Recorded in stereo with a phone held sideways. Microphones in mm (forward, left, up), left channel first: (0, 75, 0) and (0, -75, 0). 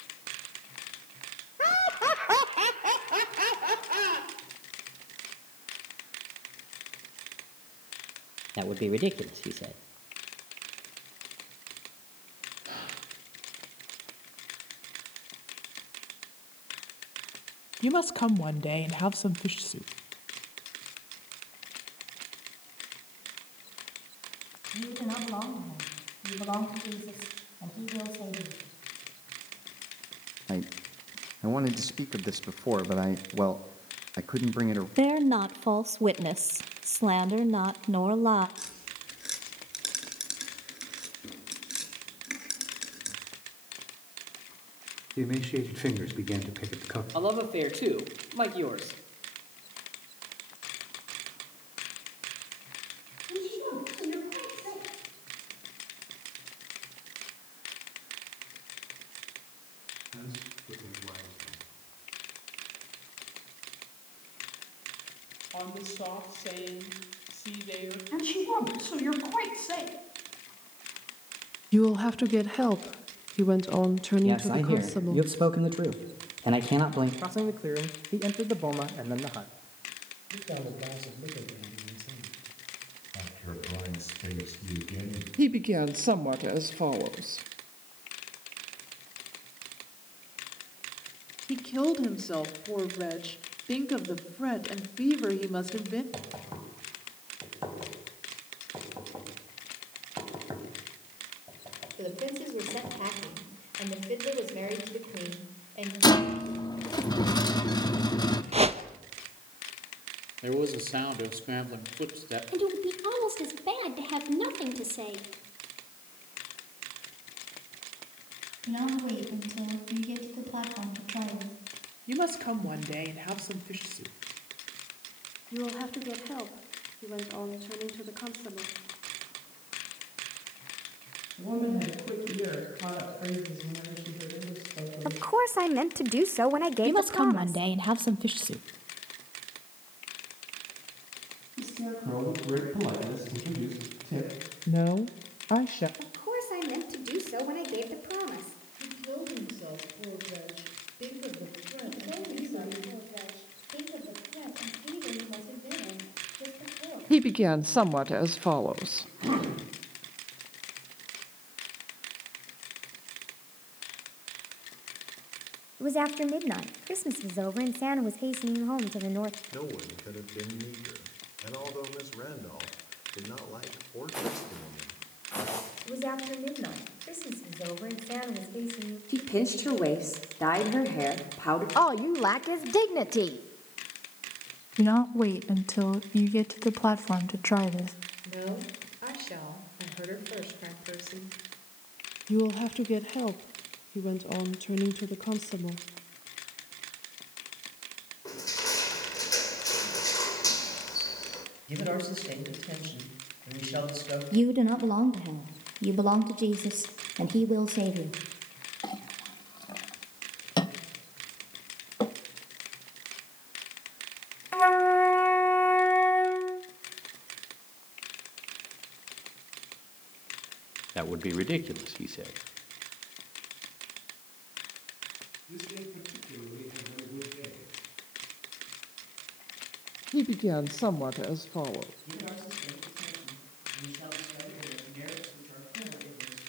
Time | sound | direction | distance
1.6 | laughter | 60° left (ahead or behind) | 1.1 m
8.6 | a man speaking | 45° right (ahead or behind) | 0.8 m
12.7 | a gasp | 70° right (ahead or behind) | 9 m
17.8 | a woman speaking | 40° left (ahead or behind) | 0.8 m
24.7 | a woman speaking | 15° left (ahead or behind) | 8.5 m
30.5 | a man speaking | 25° right (ahead or behind) | 0.8 m
35.0 | a woman speaking | 45° right (ahead or behind) | 0.6 m
38.6 | tapping | 5° right (ahead or behind) | 4 m
45.2 | a man speaking | centre (ahead or behind) | 3 m
47.1 | a man speaking | 45° right (ahead or behind) | 2 m
53.3 | a woman speaking | 80° right | 7 m
60.1 | a man speaking | 30° right (ahead or behind) | 9.5 m
65.5 | a woman speaking | 50° left (ahead or behind) | 4 m
68.1 | a woman speaking | 10° left (ahead or behind) | 6.5 m
71.7 | a woman speaking | centre (ahead or behind) | 0.8 m
74.2 | a man speaking | 35° right (ahead or behind) | 1.2 m
77.2 | a man speaking | 20° right (ahead or behind) | 1.2 m
80.3 | a man speaking | 80° right | 5 m
83.1 | a man speaking | 45° left (ahead or behind) | 5.5 m
85.4 | a woman speaking | 65° right (ahead or behind) | 1.0 m
91.5 | a woman speaking | 5° left (ahead or behind) | 1.8 m
96.1 | knocking | 25° right (ahead or behind) | 4.5 m
102.0 | a woman speaking | 55° right (ahead or behind) | 4.5 m
106.0 | a rattle | 25° left (ahead or behind) | 1.3 m
108.5 | a whoosh | 45° right (ahead or behind) | 1.0 m
110.4 | a man speaking | 70° right (ahead or behind) | 2.0 m
112.5 | a woman speaking | 40° right (ahead or behind) | 2.5 m
118.6 | a woman speaking | 55° right (ahead or behind) | 8 m
122.1 | a woman speaking | 75° right (ahead or behind) | 2.0 m
125.5 | a woman speaking | 5° left (ahead or behind) | 2.5 m
131.4 | a woman speaking | 35° right (ahead or behind) | 6.5 m
135.1 | a woman speaking | 15° right (ahead or behind) | 0.6 m
136.8 | a woman speaking | 35° right (ahead or behind) | 0.9 m
141.6 | a man speaking | 45° right (ahead or behind) | 5.5 m
144.7 | a woman speaking | 60° left (ahead or behind) | 0.6 m
146.0 | a woman speaking | 75° right (ahead or behind) | 3.5 m
148.8 | a woman speaking | 60° right (ahead or behind) | 5 m
151.8 | a woman speaking | 50° right (ahead or behind) | 6.5 m
157.1 | a woman speaking | 10° right (ahead or behind) | 0.5 m
159.1 | a cough | 35° right (ahead or behind) | 6 m
165.8 | a woman speaking | 15° right (ahead or behind) | 1.0 m
169.5 | a man speaking | 20° left (ahead or behind) | 4 m
174.1 | footsteps | 5° right (ahead or behind) | 5.5 m
175.8 | a woman speaking | 15° left (ahead or behind) | 5 m
179.1 | a woman speaking | 20° left (ahead or behind) | 2.5 m
181.8 | a woman speaking | 25° left (ahead or behind) | 0.9 m
184.8 | a woman speaking | 15° left (ahead or behind) | 0.8 m
188.2 | a woman speaking | 80° right | 3.5 m
192.3 | a woman speaking | 50° left (ahead or behind) | 0.9 m
198.2 | crushing | 25° left (ahead or behind) | 3 m
201.7 | a man speaking | 75° right (ahead or behind) | 6 m
204.3 | a woman speaking | 60° right (ahead or behind) | 1.3 m
208.8 | a clink | 30° left (ahead or behind) | 0.9 m
214.5 | a flute | 10° left (ahead or behind) | 0.6 m
220.9 | a man speaking | 5° right (ahead or behind) | 1.2 m
225.5 | a man speaking | 55° right (ahead or behind) | 9.5 m
230.1 | a woman speaking | 25° left (ahead or behind) | 0.7 m
232.1 | a man speaking | 60° right (ahead or behind) | 9.5 m